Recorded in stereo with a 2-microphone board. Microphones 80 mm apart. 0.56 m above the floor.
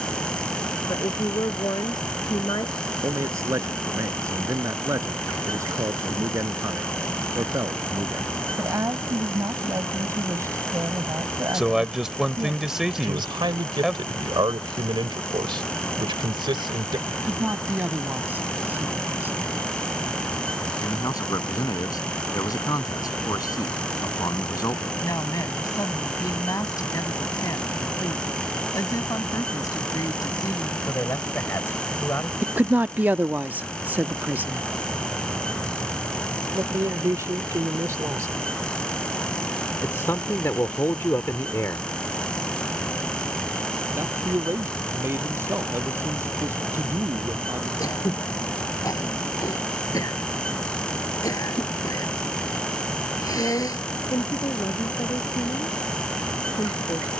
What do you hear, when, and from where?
0.9 s a woman speaking: 50° left (ahead or behind)
3.0 s a man speaking: 35° right (ahead or behind)
8.6 s a woman speaking: 35° right (ahead or behind)
11.5 s a man speaking: 5° right (ahead or behind)
13.0 s a man speaking: 65° right (ahead or behind)
17.1 s a woman speaking: 20° right (ahead or behind)
20.8 s a man speaking: 45° left (ahead or behind)
25.0 s a woman speaking: 40° left (ahead or behind)
30.9 s a man speaking: 30° left (ahead or behind)
32.4 s a woman speaking: 20° right (ahead or behind)
36.5 s a man speaking: 35° right (ahead or behind)
39.8 s a man speaking: 30° left (ahead or behind)
44.0 s a man speaking: 30° right (ahead or behind)
47.8 s throat clearing: 40° left (ahead or behind)
54.1 s a woman speaking: 45° left (ahead or behind)